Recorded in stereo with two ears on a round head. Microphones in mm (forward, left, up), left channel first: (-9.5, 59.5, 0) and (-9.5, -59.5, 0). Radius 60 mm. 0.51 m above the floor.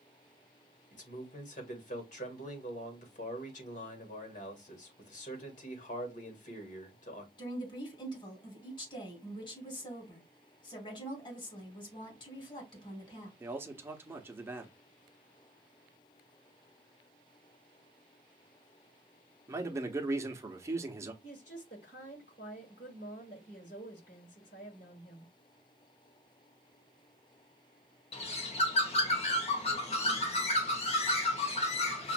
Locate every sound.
0.9 s a man speaking: 60° left (ahead or behind), 2.0 m
7.4 s a woman speaking: 40° left (ahead or behind), 2.5 m
13.4 s a man speaking: 15° right (ahead or behind), 0.9 m
19.5 s a man speaking: 20° right (ahead or behind), 0.9 m
21.2 s a woman speaking: 65° left (ahead or behind), 4.5 m
28.1 s a bird: 50° left (ahead or behind), 1.2 m